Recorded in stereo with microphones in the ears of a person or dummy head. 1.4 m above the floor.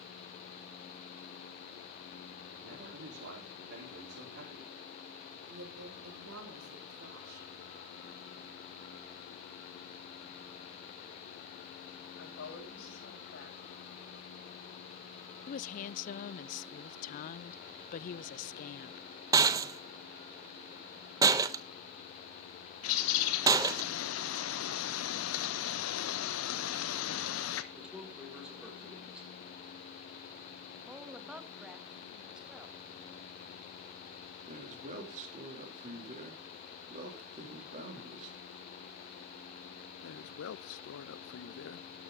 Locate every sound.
2.6 s a man speaking: 80° right, 4 m
5.5 s a woman speaking: 75° right (ahead or behind), 6 m
12.2 s a woman speaking: 85° left, 7.5 m
15.5 s a woman speaking: 50° left (ahead or behind), 0.6 m
19.3 s a rattle: 10° right (ahead or behind), 0.7 m
22.8 s a bird: 75° left (ahead or behind), 1.1 m
27.7 s a man speaking: 10° left (ahead or behind), 6.5 m
30.9 s a woman speaking: 15° right (ahead or behind), 1.6 m
34.5 s a man speaking: 30° right (ahead or behind), 3 m
40.0 s a man speaking: 70° left (ahead or behind), 0.9 m